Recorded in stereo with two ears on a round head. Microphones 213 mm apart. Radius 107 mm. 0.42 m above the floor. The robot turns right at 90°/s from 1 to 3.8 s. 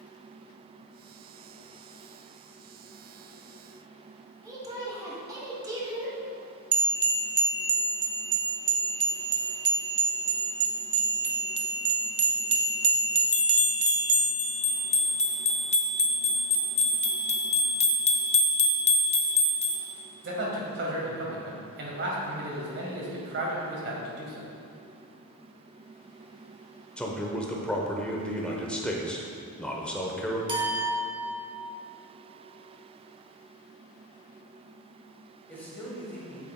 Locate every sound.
4.4 s a woman speaking: 15° right (ahead or behind), 2 m
6.7 s a bell: 35° right (ahead or behind), 0.8 m
13.3 s a bell: 30° left (ahead or behind), 0.6 m
20.2 s a man speaking: 50° right (ahead or behind), 2.5 m
27.0 s a man speaking: 5° left (ahead or behind), 1.0 m
30.5 s a clink: 25° right (ahead or behind), 1.8 m
35.5 s a man speaking: 5° left (ahead or behind), 2.5 m